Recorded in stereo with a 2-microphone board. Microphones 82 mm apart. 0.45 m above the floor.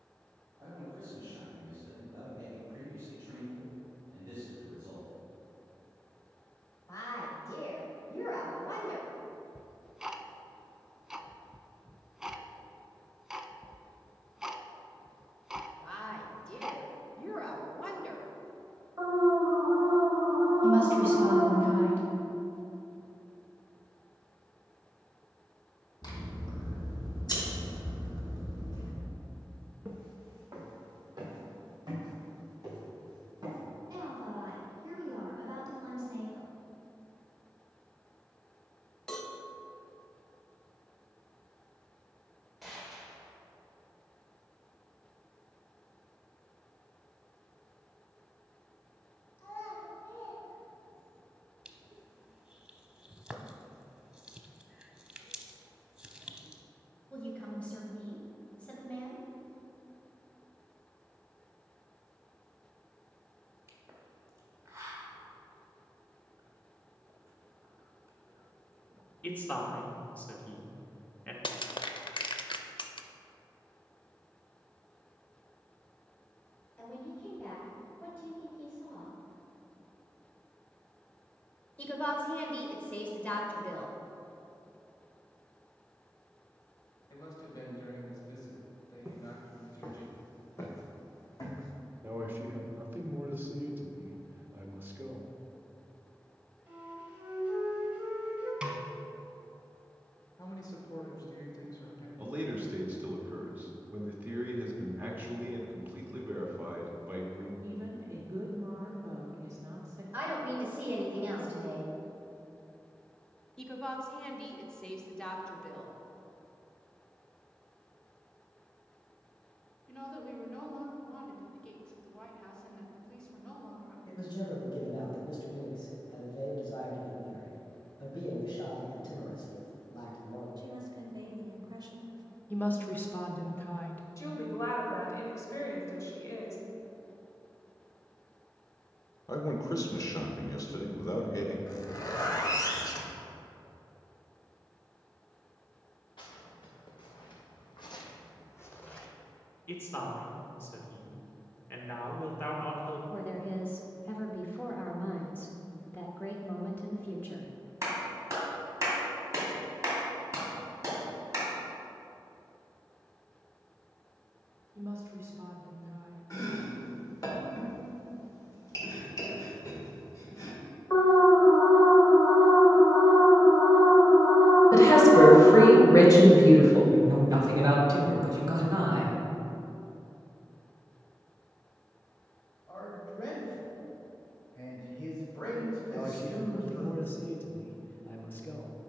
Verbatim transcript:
I want Christmas shopping, I said, without having previously trained her. And this is the result. My dear, you're a wonder. My dear, you're a wonder. You must respond in kind. Now, Parai, here we are, about to climb Snake Hill. Will you come and serve me? Said the man. It's fine, said he. And And when he came back, what do you think he saw? Keep a box handy, it saves the doctor bill. It must have been during his visit, Lady Nakamuji. Now I fear nothing more to say to thee. I must go. How many supporters do you think survived? A later stage still occurs, when the theory has been actually and completely verified by a group. Even a good modern bug is not safe. I don't need to see anything else today. Keep a box handy, it saves the doctor bill. You know that we were no longer wanted at the gates of the White House and that the police were no longer on. It was generally given out that Mister Biggs had a vague desire to get married, but being shy and timorously lacking moral. She must convey the impression. You must respond in kind. She'll be glad of that, inexperienced as she is. I went Christmas shopping yesterday without having... It's fine, said he. And now wilt thou not help? For there is, ever before our minds, that great moment in the future. You must respond in kind. But Hesper, free, rich, and beautiful, you know nothing about timber, but you've got an eye. Are dreadful, and his brains feel. Now I fear nothing more to say to thee. I must go.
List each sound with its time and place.
0.6 s a man speaking: 35° right (ahead or behind), 2.5 m
6.9 s a woman speaking: 40° left (ahead or behind), 1.6 m
9.6 s ticking: 5° right (ahead or behind), 0.5 m
15.8 s a woman speaking: 10° left (ahead or behind), 1.1 m
19.0 s an alarm: 40° right (ahead or behind), 1.5 m
20.6 s a woman speaking: 25° right (ahead or behind), 2.5 m
26.0 s scissors: 60° left (ahead or behind), 2.5 m
29.9 s footsteps: 20° right (ahead or behind), 2.0 m; by 33.6 s 50° right (ahead or behind), 7 m
33.9 s a woman speaking: 45° right (ahead or behind), 2.5 m
39.1 s a cowbell: 10° left (ahead or behind), 1.0 m
42.6 s a gunshot: centre (ahead or behind), 1.8 m
49.4 s a child speaking: 30° left (ahead or behind), 2.0 m
51.6 s crushing: 10° right (ahead or behind), 0.7 m
57.1 s a woman speaking: 15° left (ahead or behind), 2 m
63.7 s a pop: 35° right (ahead or behind), 1.4 m
69.2 s a man speaking: 15° left (ahead or behind), 1.0 m
71.4 s crushing: 75° left (ahead or behind), 0.5 m
76.8 s a woman speaking: 25° left (ahead or behind), 1.9 m
81.8 s a woman speaking: 20° left (ahead or behind), 1.5 m
87.1 s a man speaking: 50° left (ahead or behind), 2.5 m
89.0 s footsteps: 5° right (ahead or behind), 1.8 m; by 91.7 s 50° left (ahead or behind), 2.5 m
92.0 s a man speaking: 25° right (ahead or behind), 1.1 m
96.7 s a flute: 20° right (ahead or behind), 1.7 m
98.6 s a snare drum: 10° right (ahead or behind), 1.0 m
100.4 s a man speaking: 50° left (ahead or behind), 1.4 m
102.2 s a man speaking: 20° right (ahead or behind), 1.3 m
107.6 s a woman speaking: 35° right (ahead or behind), 0.9 m
110.1 s a woman speaking: 20° right (ahead or behind), 1.9 m
113.6 s a woman speaking: 10° left (ahead or behind), 0.9 m
119.9 s a woman speaking: 10° left (ahead or behind), 1.4 m
124.1 s a man speaking: 65° left (ahead or behind), 2.5 m
130.6 s a woman speaking: 55° right (ahead or behind), 1.6 m
132.5 s a woman speaking: 20° left (ahead or behind), 0.8 m
134.2 s a woman speaking: 40° left (ahead or behind), 1.6 m
139.3 s a man speaking: 45° left (ahead or behind), 0.9 m
141.7 s a zipper: 50° left (ahead or behind), 0.9 m
146.2 s footsteps: 75° left (ahead or behind), 2.5 m; by 149.1 s 10° left (ahead or behind), 1.3 m
149.7 s a man speaking: 25° left (ahead or behind), 1.2 m
153.1 s a woman speaking: 25° left (ahead or behind), 0.9 m
157.8 s a clap: 35° right (ahead or behind), 2.5 m
164.8 s a woman speaking: 30° right (ahead or behind), 1.2 m
166.3 s chopping: 40° left (ahead or behind), 1.6 m
170.9 s an alarm: 40° left (ahead or behind), 1.0 m
174.7 s a woman speaking: 45° left (ahead or behind), 2 m
176.9 s a man speaking: 45° right (ahead or behind), 2 m
182.7 s a man speaking: 35° left (ahead or behind), 2.5 m
185.9 s a man speaking: 25° left (ahead or behind), 1.0 m